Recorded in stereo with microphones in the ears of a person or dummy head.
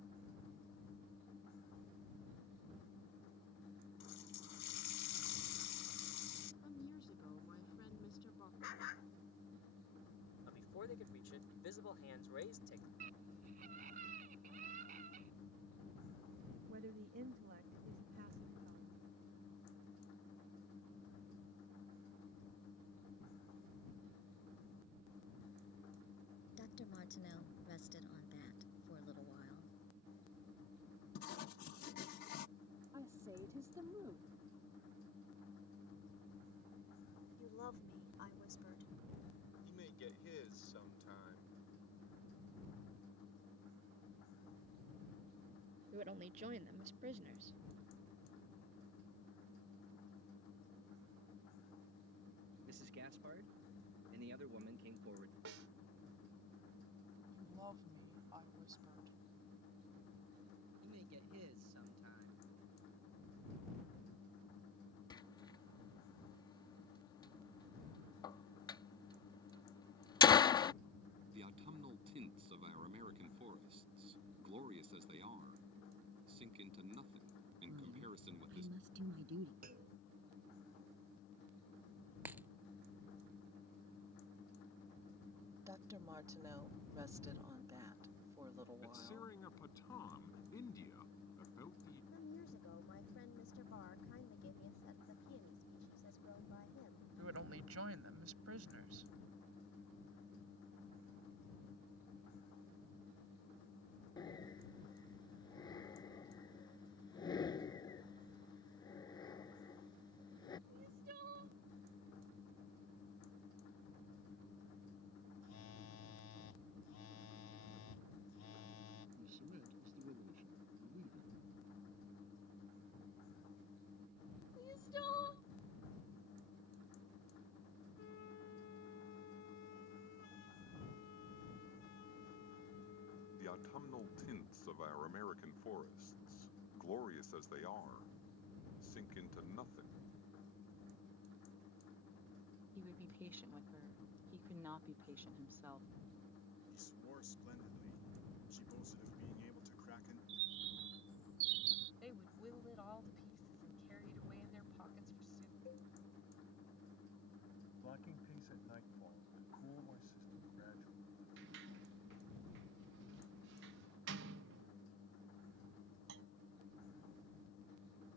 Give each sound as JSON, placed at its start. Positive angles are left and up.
{"t": 4.0, "sound": "a running tap", "side_deg": 60}
{"t": 6.6, "sound": "a woman speaking", "side_deg": 30}
{"t": 8.6, "sound": "a dog barking", "side_deg": 65}
{"t": 10.5, "sound": "a man speaking", "side_deg": 75}
{"t": 13.0, "sound": "a scream", "side_deg": -40}
{"t": 16.7, "sound": "a woman speaking", "side_deg": -60}
{"t": 26.6, "sound": "a woman speaking", "side_deg": 65}
{"t": 31.1, "sound": "writing", "side_deg": 60}
{"t": 32.9, "sound": "a woman speaking", "side_deg": -15}
{"t": 37.4, "sound": "a woman speaking", "side_deg": 60}
{"t": 39.6, "sound": "a man speaking", "side_deg": 80}
{"t": 45.9, "sound": "a woman speaking", "side_deg": -35}
{"t": 52.7, "sound": "a man speaking", "side_deg": -60}
{"t": 55.5, "sound": "a snare drum", "side_deg": -65}
{"t": 57.3, "sound": "a woman speaking", "side_deg": -20}
{"t": 60.8, "sound": "a man speaking", "side_deg": -75}
{"t": 65.1, "sound": "a door slam", "side_deg": 20}
{"t": 71.3, "sound": "a man speaking", "side_deg": -30}
{"t": 77.7, "sound": "a woman speaking", "side_deg": -65}
{"t": 79.6, "sound": "a clunk", "side_deg": -50}
{"t": 82.2, "sound": "a dropped coin", "side_deg": -10}
{"t": 85.7, "sound": "a woman speaking", "side_deg": -20}
{"t": 88.8, "sound": "a man speaking", "side_deg": 25}
{"t": 92.1, "sound": "a woman speaking", "side_deg": 80}
{"t": 97.2, "sound": "a woman speaking", "side_deg": -85}
{"t": 104.2, "sound": "breathing", "side_deg": 20}
{"t": 110.7, "sound": "crying", "side_deg": -60}
{"t": 115.4, "sound": "a phone buzzing", "side_deg": 80}
{"t": 119.2, "sound": "a man speaking", "side_deg": -45}
{"t": 124.6, "sound": "crying", "side_deg": 25}
{"t": 128.0, "sound": "a flute", "side_deg": 60}
{"t": 133.4, "sound": "a man speaking", "side_deg": 40}
{"t": 142.8, "sound": "a woman speaking", "side_deg": -15}
{"t": 146.7, "sound": "a man speaking", "side_deg": 70}
{"t": 150.3, "sound": "a bird", "side_deg": -70}
{"t": 152.0, "sound": "a woman speaking", "side_deg": 0}
{"t": 155.7, "sound": "a cowbell", "side_deg": 50}
{"t": 157.8, "sound": "a man speaking", "side_deg": 40}
{"t": 161.4, "sound": "a sliding door", "side_deg": -65}
{"t": 166.1, "sound": "a clunk", "side_deg": -65}